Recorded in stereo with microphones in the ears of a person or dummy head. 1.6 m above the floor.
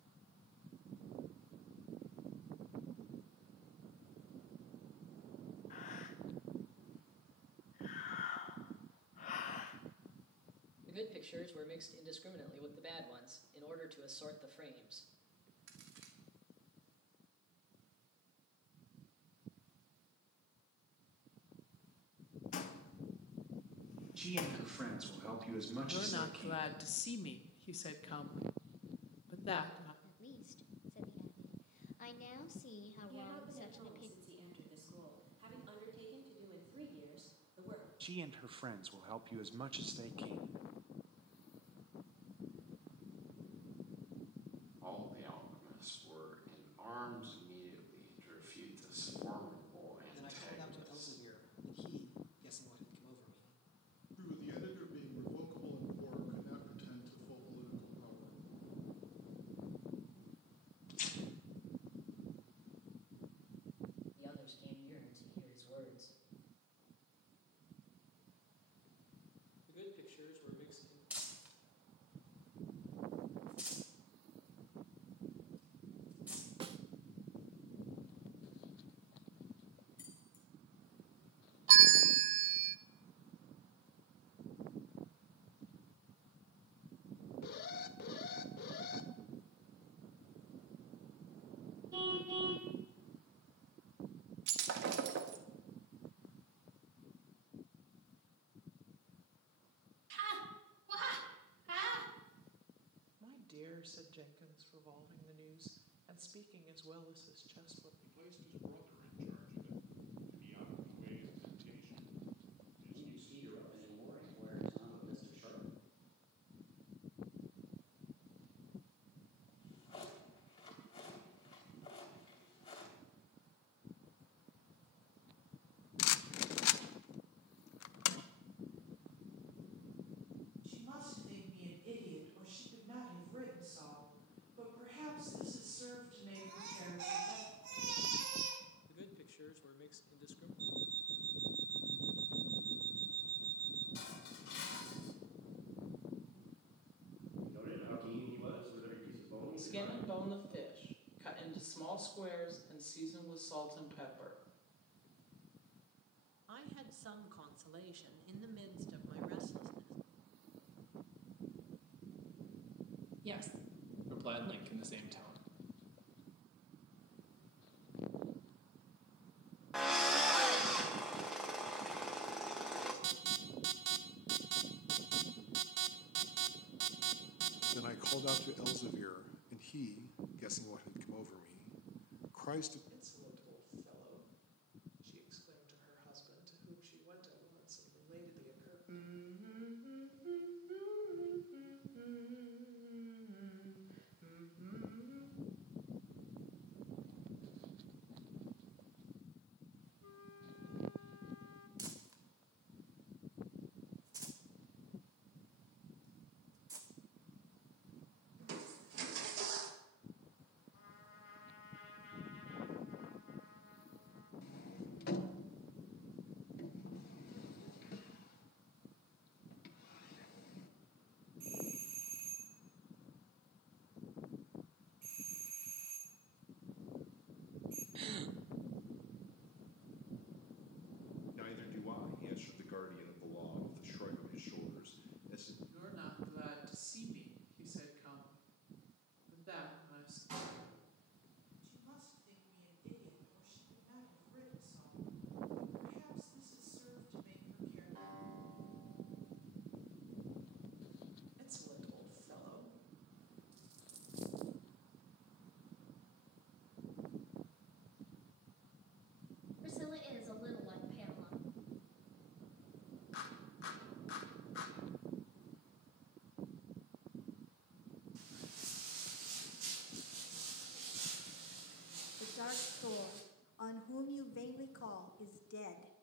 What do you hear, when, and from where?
5.7 s breathing: 45° left (ahead or behind), 1.0 m
10.9 s a man speaking: 5° right (ahead or behind), 3 m
15.7 s a crack: 70° right (ahead or behind), 2 m
22.5 s a door slam: 45° left (ahead or behind), 0.8 m
24.2 s a man speaking: 5° right (ahead or behind), 2.5 m
25.8 s a woman speaking: 40° left (ahead or behind), 1.0 m
30.0 s a woman speaking: 40° left (ahead or behind), 1.3 m
33.1 s a woman speaking: 35° right (ahead or behind), 3.5 m
38.0 s a man speaking: 25° right (ahead or behind), 0.6 m
44.8 s a man speaking: 15° right (ahead or behind), 4 m
50.1 s a man speaking: 30° left (ahead or behind), 3 m
54.2 s a man speaking: 60° left (ahead or behind), 2.5 m
60.9 s tearing paper: 40° left (ahead or behind), 1.7 m
64.2 s a man speaking: 15° left (ahead or behind), 9 m
69.7 s a man speaking: 50° left (ahead or behind), 2.5 m
71.1 s crumpling: 5° right (ahead or behind), 3 m
76.6 s a snare drum: 30° right (ahead or behind), 0.6 m
80.0 s keys jangling: 20° left (ahead or behind), 1.9 m
81.7 s a bell: 40° right (ahead or behind), 0.6 m
87.4 s an alarm: 50° left (ahead or behind), 0.9 m
91.9 s a car horn: 25° right (ahead or behind), 3 m
94.5 s breaking glass: 65° right (ahead or behind), 1.5 m
100.1 s a scream: 70° right (ahead or behind), 3 m
103.2 s a woman speaking: 30° right (ahead or behind), 1.5 m
108.0 s a man speaking: 55° right (ahead or behind), 4.5 m
112.9 s a man speaking: 40° right (ahead or behind), 4.5 m
119.5 s a drawer: 35° left (ahead or behind), 3 m
126.0 s a rattle: 70° left (ahead or behind), 0.6 m
130.6 s a woman speaking: 40° right (ahead or behind), 7 m
136.3 s a baby crying: 75° right (ahead or behind), 3 m
138.9 s a man speaking: 65° left (ahead or behind), 1.0 m
140.6 s an alarm clock: 55° right (ahead or behind), 1.4 m
143.9 s dishes clattering: 60° left (ahead or behind), 3.5 m
147.4 s a man speaking: 60° right (ahead or behind), 4 m
149.6 s a woman speaking: 5° left (ahead or behind), 6.5 m
156.5 s a woman speaking: 85° right, 1.3 m
163.2 s a woman speaking: 30° right (ahead or behind), 1.8 m
169.7 s a drill: centre (ahead or behind), 1.7 m
173.0 s an alarm: 75° right (ahead or behind), 0.9 m
177.7 s a man speaking: 50° left (ahead or behind), 0.6 m
182.9 s a woman speaking: 55° right (ahead or behind), 5.5 m
188.9 s singing: 55° right (ahead or behind), 3 m
200.0 s a flute: 65° left (ahead or behind), 0.7 m
201.8 s crumpling: 20° right (ahead or behind), 0.9 m
208.4 s crushing: 60° right (ahead or behind), 2.5 m
210.7 s a trumpet: 65° left (ahead or behind), 3 m
214.4 s a sliding door: 50° left (ahead or behind), 1.1 m
221.4 s a doorbell: 40° right (ahead or behind), 1.2 m
227.9 s a gasp: 30° right (ahead or behind), 0.6 m
231.3 s a man speaking: 50° left (ahead or behind), 1.1 m
235.7 s a woman speaking: 50° right (ahead or behind), 3.5 m
240.3 s a door slam: 40° right (ahead or behind), 8.5 m
241.6 s a woman speaking: 70° right (ahead or behind), 6.5 m
247.9 s a guitar: 50° right (ahead or behind), 8.5 m
251.4 s a woman speaking: 70° right (ahead or behind), 4 m
253.5 s a dropped coin: 40° right (ahead or behind), 1.9 m
259.6 s a woman speaking: 5° right (ahead or behind), 9.5 m
263.1 s a clap: 75° left (ahead or behind), 1.8 m
268.1 s footsteps: 60° right (ahead or behind), 5.5 m; by 273.2 s 30° right (ahead or behind), 7 m
272.2 s a woman speaking: 70° left (ahead or behind), 1.3 m